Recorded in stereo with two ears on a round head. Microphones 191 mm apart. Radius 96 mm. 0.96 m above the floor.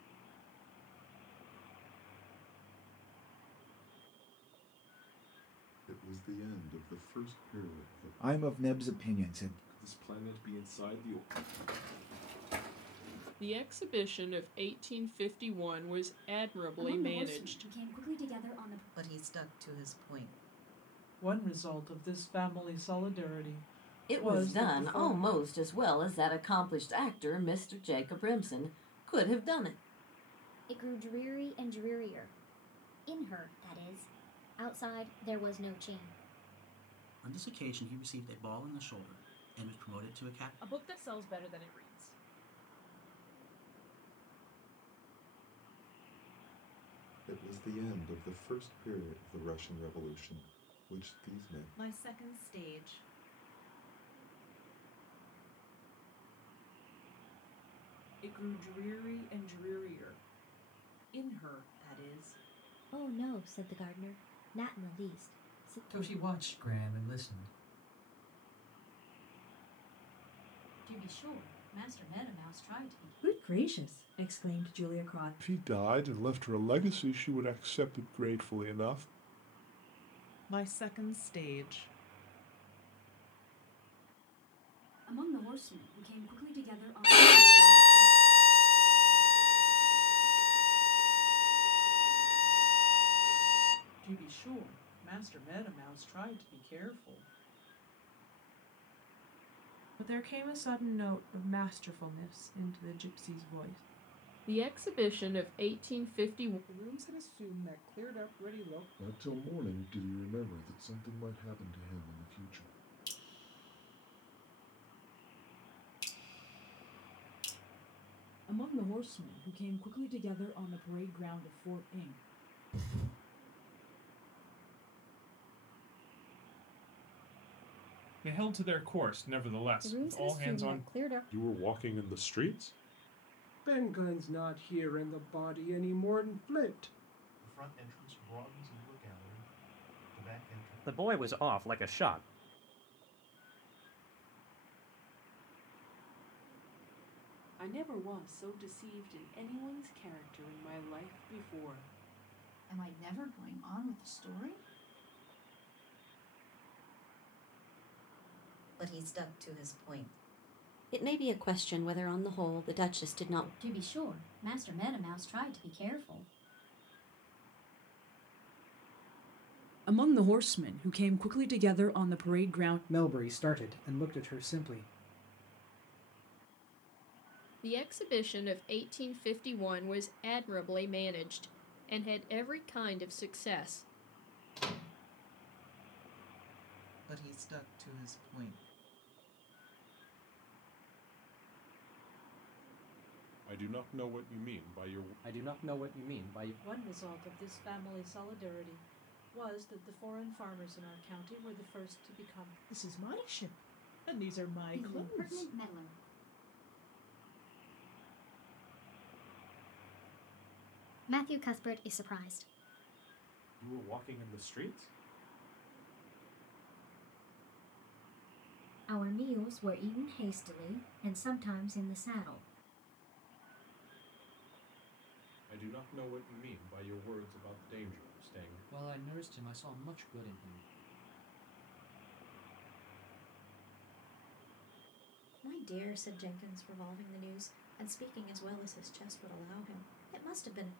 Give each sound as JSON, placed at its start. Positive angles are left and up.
{"t": 5.9, "sound": "a man speaking", "side_deg": 60, "distance_m": 1.5}
{"t": 8.2, "sound": "a man speaking", "side_deg": 0, "distance_m": 0.6}
{"t": 9.7, "sound": "a man speaking", "side_deg": 50, "distance_m": 0.9}
{"t": 11.3, "sound": "running footsteps", "side_deg": -50, "distance_m": 1.6}
{"t": 13.4, "sound": "a woman speaking", "side_deg": -30, "distance_m": 0.7}
{"t": 16.8, "sound": "a woman speaking", "side_deg": -15, "distance_m": 2.0}
{"t": 19.0, "sound": "a woman speaking", "side_deg": -70, "distance_m": 0.9}
{"t": 21.2, "sound": "a woman speaking", "side_deg": 10, "distance_m": 1.6}
{"t": 24.1, "sound": "a woman speaking", "side_deg": 25, "distance_m": 1.2}
{"t": 30.7, "sound": "a woman speaking", "side_deg": 20, "distance_m": 1.3}
{"t": 37.2, "sound": "a man speaking", "side_deg": -80, "distance_m": 1.0}
{"t": 40.6, "sound": "a woman speaking", "side_deg": 5, "distance_m": 0.8}
{"t": 47.3, "sound": "a man speaking", "side_deg": 35, "distance_m": 1.1}
{"t": 51.8, "sound": "a woman speaking", "side_deg": 45, "distance_m": 1.3}
{"t": 58.2, "sound": "a woman speaking", "side_deg": 45, "distance_m": 1.2}
{"t": 62.9, "sound": "a woman speaking", "side_deg": 30, "distance_m": 0.6}
{"t": 65.9, "sound": "a man speaking", "side_deg": 80, "distance_m": 2.0}
{"t": 70.9, "sound": "a woman speaking", "side_deg": 80, "distance_m": 1.9}
{"t": 73.2, "sound": "a woman speaking", "side_deg": 70, "distance_m": 1.2}
{"t": 75.4, "sound": "a man speaking", "side_deg": -30, "distance_m": 0.6}
{"t": 80.5, "sound": "a woman speaking", "side_deg": 45, "distance_m": 0.6}
{"t": 85.1, "sound": "a woman speaking", "side_deg": -10, "distance_m": 2.5}
{"t": 87.0, "sound": "a violin", "side_deg": 25, "distance_m": 0.5}
{"t": 94.0, "sound": "a woman speaking", "side_deg": 10, "distance_m": 2.0}
{"t": 100.0, "sound": "a woman speaking", "side_deg": -60, "distance_m": 1.1}
{"t": 104.5, "sound": "a woman speaking", "side_deg": -10, "distance_m": 0.6}
{"t": 106.7, "sound": "a woman speaking", "side_deg": -35, "distance_m": 1.0}
{"t": 109.0, "sound": "a man speaking", "side_deg": 5, "distance_m": 1.3}
{"t": 113.1, "sound": "dripping", "side_deg": 20, "distance_m": 1.7}
{"t": 118.5, "sound": "a woman speaking", "side_deg": 25, "distance_m": 0.9}
{"t": 122.7, "sound": "a thud", "side_deg": -50, "distance_m": 1.7}
{"t": 128.2, "sound": "a man speaking", "side_deg": -30, "distance_m": 0.6}
{"t": 129.8, "sound": "a woman speaking", "side_deg": -30, "distance_m": 0.6}
{"t": 131.3, "sound": "a man speaking", "side_deg": 30, "distance_m": 0.7}
{"t": 133.7, "sound": "a woman speaking", "side_deg": 70, "distance_m": 1.4}
{"t": 137.4, "sound": "a man speaking", "side_deg": -5, "distance_m": 2.0}
{"t": 140.9, "sound": "a man speaking", "side_deg": -15, "distance_m": 0.5}
{"t": 147.6, "sound": "a woman speaking", "side_deg": -5, "distance_m": 1.9}
{"t": 152.7, "sound": "a woman speaking", "side_deg": 5, "distance_m": 2.0}
{"t": 158.8, "sound": "a woman speaking", "side_deg": -5, "distance_m": 2.0}
{"t": 160.9, "sound": "a woman speaking", "side_deg": 25, "distance_m": 0.7}
{"t": 163.6, "sound": "a woman speaking", "side_deg": -20, "distance_m": 2.0}
{"t": 169.9, "sound": "a woman speaking", "side_deg": -50, "distance_m": 0.5}
{"t": 172.9, "sound": "a man speaking", "side_deg": 15, "distance_m": 0.5}
{"t": 177.6, "sound": "a woman speaking", "side_deg": 35, "distance_m": 0.5}
{"t": 184.6, "sound": "a microwave", "side_deg": 0, "distance_m": 0.8}
{"t": 187.1, "sound": "a woman speaking", "side_deg": -60, "distance_m": 1.1}
{"t": 193.5, "sound": "a man speaking", "side_deg": -35, "distance_m": 0.7}
{"t": 195.2, "sound": "a man speaking", "side_deg": -15, "distance_m": 0.6}
{"t": 196.6, "sound": "a woman speaking", "side_deg": -5, "distance_m": 1.8}
{"t": 202.7, "sound": "a woman speaking", "side_deg": 50, "distance_m": 0.5}
{"t": 204.7, "sound": "a woman speaking", "side_deg": 70, "distance_m": 2.0}
{"t": 211.1, "sound": "a woman speaking", "side_deg": 60, "distance_m": 0.7}
{"t": 213.6, "sound": "a man speaking", "side_deg": 10, "distance_m": 1.7}
{"t": 218.9, "sound": "a woman speaking", "side_deg": -55, "distance_m": 1.9}
{"t": 225.5, "sound": "a man speaking", "side_deg": -35, "distance_m": 1.7}
{"t": 228.7, "sound": "a man speaking", "side_deg": -25, "distance_m": 0.8}
{"t": 235.4, "sound": "a woman speaking", "side_deg": 40, "distance_m": 1.2}